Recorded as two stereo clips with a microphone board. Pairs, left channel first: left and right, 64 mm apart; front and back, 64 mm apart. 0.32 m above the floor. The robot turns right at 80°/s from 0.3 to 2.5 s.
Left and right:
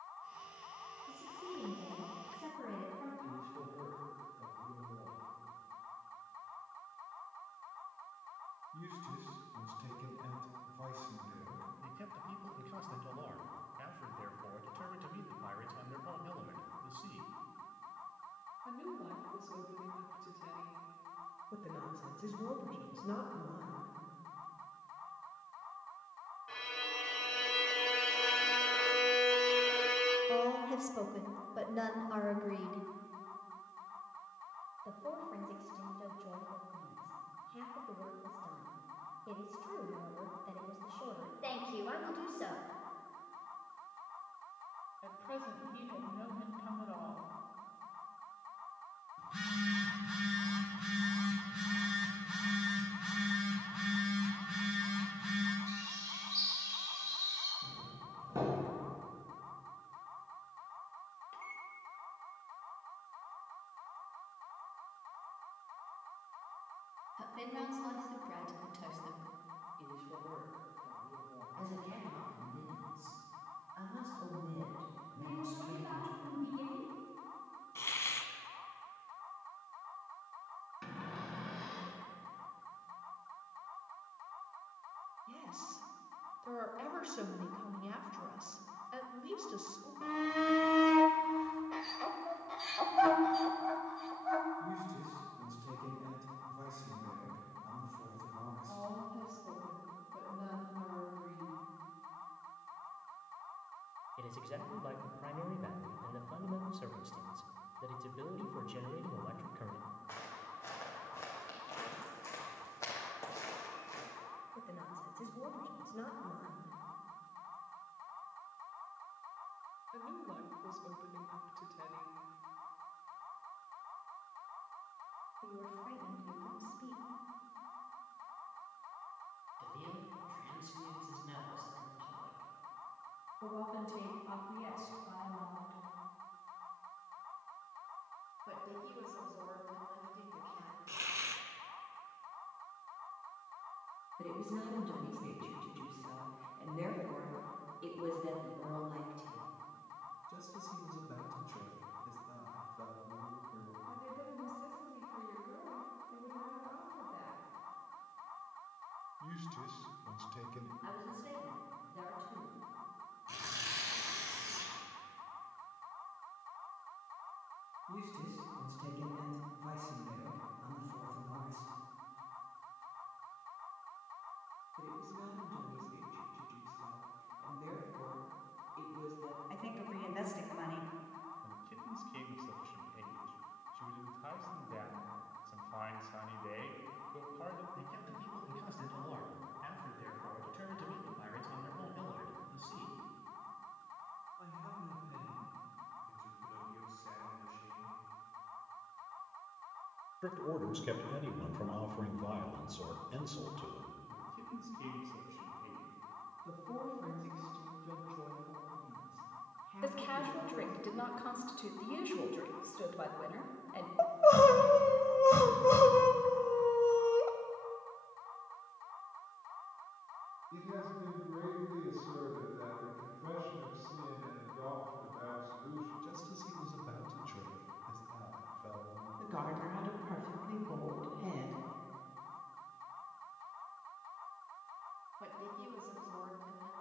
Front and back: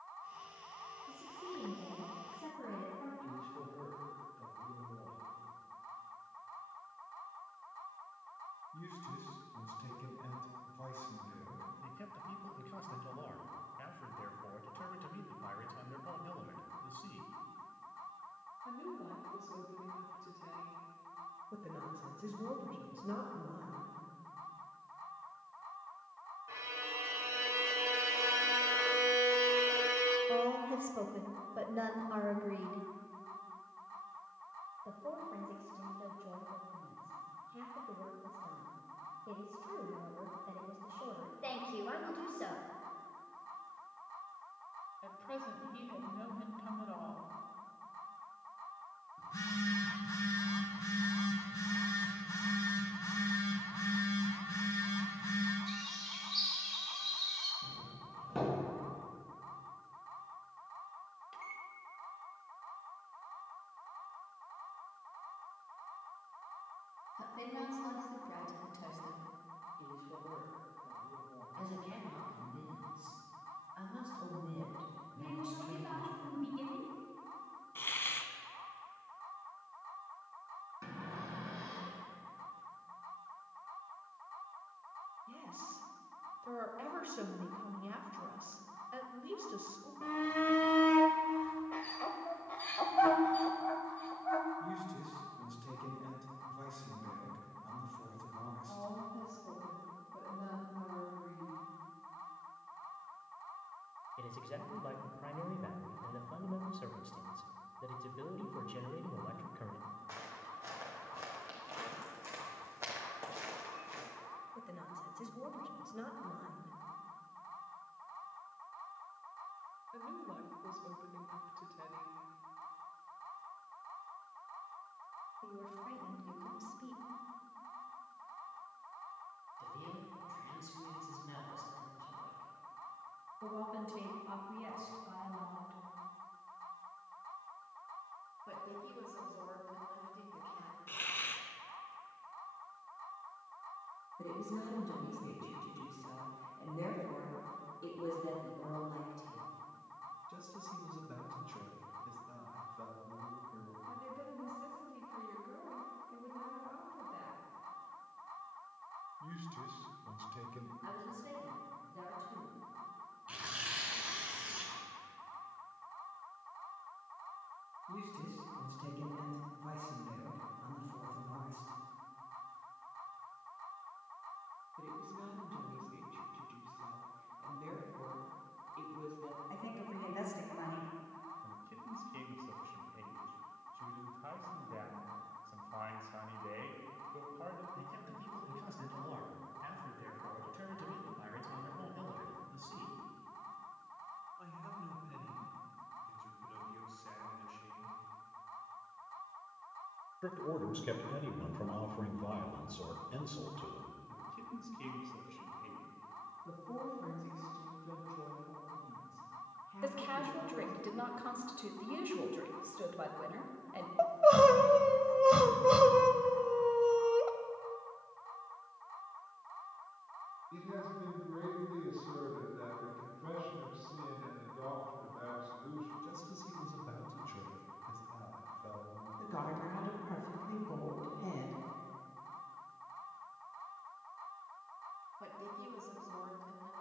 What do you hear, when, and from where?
1.1 s a woman speaking: 115° right, 2 m; by 3.1 s straight ahead, 2 m
3.2 s a man speaking: 80° right, 5 m
8.7 s a man speaking: 45° right, 2 m
11.8 s a man speaking: 40° right, 1.3 m
18.6 s a woman speaking: straight ahead, 3 m
21.5 s a woman speaking: 145° left, 1.2 m
26.5 s a violin: 165° left, 1.7 m
30.3 s a woman speaking: 170° right, 1.1 m
34.9 s a woman speaking: 175° right, 1.1 m
41.4 s a woman speaking: 45° left, 1.2 m
45.0 s a woman speaking: 60° left, 1.8 m
49.2 s a phone buzzing: 10° right, 3.5 m
55.7 s a bird: 90° right, 3 m
57.6 s a doorbell: 90° right, 4.5 m
61.3 s a microwave: 100° left, 1.4 m
67.2 s a woman speaking: 5° right, 2.5 m
69.8 s a man speaking: 10° right, 5 m
71.6 s a woman speaking: 115° right, 2 m
75.2 s a woman speaking: 105° right, 5.5 m
77.8 s a hiss: 50° left, 0.8 m
80.8 s a cupboard door: 175° left, 3 m
85.3 s a woman speaking: 150° right, 1.2 m
90.0 s a shout: 10° right, 0.9 m
94.6 s a man speaking: 85° right, 4 m
98.7 s a woman speaking: 10° right, 5.5 m
104.2 s a man speaking: 30° right, 1.0 m
110.1 s footsteps: 140° left, 5.5 m; by 114.0 s 125° left, 3.5 m
114.5 s a woman speaking: 105° left, 1.3 m
119.9 s a woman speaking: 170° right, 0.9 m
125.4 s a woman speaking: 100° left, 1.6 m
129.6 s a man speaking: 30° right, 3 m
133.4 s a woman speaking: 125° left, 4 m
138.5 s a woman speaking: 55° right, 3 m
140.9 s a hiss: 55° right, 0.8 m
144.2 s a woman speaking: 20° right, 5.5 m
150.3 s a man speaking: 110° left, 3.5 m
153.9 s a woman speaking: 115° left, 3.5 m
159.2 s a man speaking: 150° left, 1.0 m
160.8 s a woman speaking: 145° right, 4 m
163.3 s tearing paper: 115° right, 2.5 m
167.9 s a man speaking: 130° right, 3.5 m
174.8 s a woman speaking: 115° right, 2.5 m
179.5 s a woman speaking: 10° left, 2 m
181.4 s a man speaking: 160° left, 1.3 m
187.8 s a man speaking: 145° left, 2.5 m
194.4 s a man speaking: 90° left, 3 m
200.2 s a man speaking: 15° right, 0.9 m
204.1 s a man speaking: 85° right, 2.5 m
206.4 s a woman speaking: 20° right, 3.5 m
209.8 s a woman speaking: 135° left, 1.3 m
214.0 s crying: 110° left, 0.8 m
220.5 s a man speaking: 115° right, 3 m
226.0 s a man speaking: 25° left, 1.7 m
229.2 s a woman speaking: 30° right, 2.5 m
235.2 s a woman speaking: 145° right, 2 m